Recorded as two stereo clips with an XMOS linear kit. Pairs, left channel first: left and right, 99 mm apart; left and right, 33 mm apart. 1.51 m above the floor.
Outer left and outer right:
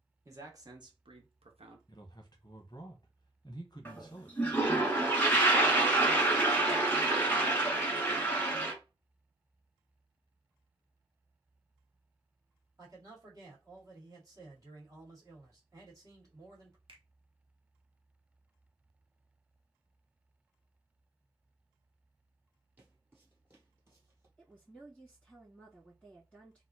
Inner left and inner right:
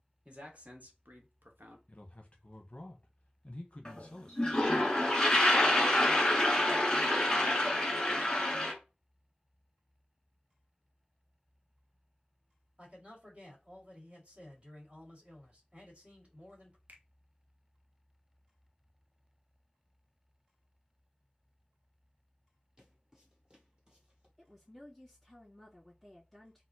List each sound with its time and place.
0.2 s a man speaking: 30° right (ahead or behind), 1.4 m; by 1.8 s 80° right, 0.9 m
1.9 s a man speaking: 45° left (ahead or behind), 0.7 m
3.9 s a toilet flushing: 20° left (ahead or behind), 1.3 m
12.8 s a man speaking: 35° right (ahead or behind), 1.7 m
16.9 s a finger snap: 60° right (ahead or behind), 0.8 m
22.8 s footsteps: 20° right (ahead or behind), 1.5 m; by 24.3 s 25° right (ahead or behind), 2 m
24.4 s a woman speaking: 15° left (ahead or behind), 1.4 m